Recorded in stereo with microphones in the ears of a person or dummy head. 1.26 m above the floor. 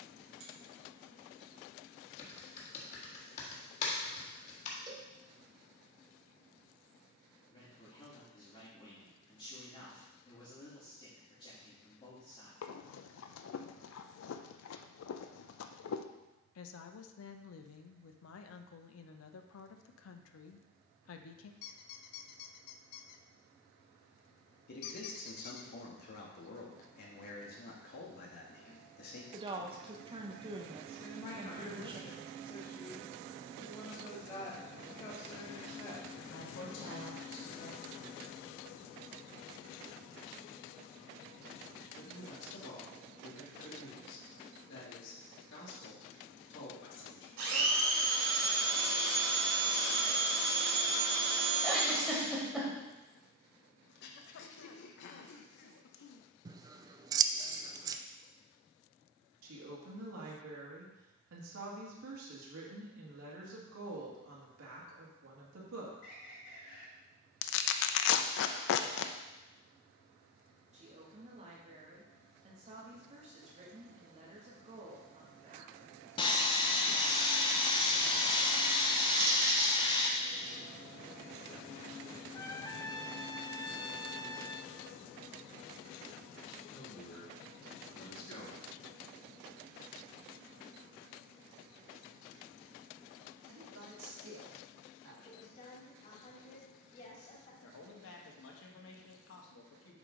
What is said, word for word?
Randall held up his right wing, and sure enough, there was a little stick projecting from both sides. As I was then living with my uncle in another part of the country, I became... It exists in some form throughout the world, and where it is not called by that name, the same... The dogs took turns doing this. My intuition says you, you want to know that, look outside and that. Unfortunately. And last of all, we have good news. That is, the gospel told by Saint John. She opened the library and saw these verses written in letters of gold on the back of one of the books. She opened the library and saw these verses written in letters of gold on the back of the book. Come, reader, let us go. Have you got it still? Uh, it was done a hundred, yes. To hold back as much information as possible for future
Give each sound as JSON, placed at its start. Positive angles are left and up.
{"t": 0.4, "sound": "a finger snap", "side_deg": -65, "distance_m": 3.0}
{"t": 2.2, "sound": "typing on a keyboard", "side_deg": 45, "distance_m": 1.7}
{"t": 4.9, "sound": "a cowbell", "side_deg": -20, "distance_m": 1.2}
{"t": 7.5, "sound": "a man speaking", "side_deg": 25, "distance_m": 3.0}
{"t": 12.6, "sound": "breathing", "side_deg": 80, "distance_m": 0.6}
{"t": 16.6, "sound": "a woman speaking", "side_deg": 85, "distance_m": 0.7}
{"t": 21.6, "sound": "a squeak", "side_deg": 60, "distance_m": 0.5}
{"t": 24.7, "sound": "a man speaking", "side_deg": 55, "distance_m": 1.6}
{"t": 29.3, "sound": "a woman speaking", "side_deg": -30, "distance_m": 1.1}
{"t": 31.0, "sound": "a woman speaking", "side_deg": 45, "distance_m": 2.0}
{"t": 36.3, "sound": "a woman speaking", "side_deg": 75, "distance_m": 2.0}
{"t": 41.9, "sound": "a man speaking", "side_deg": 70, "distance_m": 3.0}
{"t": 47.4, "sound": "a blender", "side_deg": -80, "distance_m": 3.0}
{"t": 51.6, "sound": "a giggle", "side_deg": -5, "distance_m": 2.0}
{"t": 53.9, "sound": "throat clearing", "side_deg": 60, "distance_m": 0.7}
{"t": 56.5, "sound": "scissors", "side_deg": -20, "distance_m": 0.5}
{"t": 59.4, "sound": "a woman speaking", "side_deg": -85, "distance_m": 1.8}
{"t": 66.0, "sound": "a bird", "side_deg": 55, "distance_m": 3.0}
{"t": 67.4, "sound": "tearing paper", "side_deg": 65, "distance_m": 0.5}
{"t": 70.7, "sound": "a woman speaking", "side_deg": -40, "distance_m": 2.0}
{"t": 76.2, "sound": "sawing", "side_deg": 20, "distance_m": 0.8}
{"t": 79.1, "sound": "crushing", "side_deg": -55, "distance_m": 1.9}
{"t": 82.3, "sound": "a trumpet", "side_deg": 20, "distance_m": 0.8}
{"t": 86.7, "sound": "a man speaking", "side_deg": 70, "distance_m": 3.5}
{"t": 93.5, "sound": "a man speaking", "side_deg": -85, "distance_m": 2.0}
{"t": 95.2, "sound": "a woman speaking", "side_deg": 45, "distance_m": 2.5}
{"t": 97.6, "sound": "a man speaking", "side_deg": 80, "distance_m": 1.6}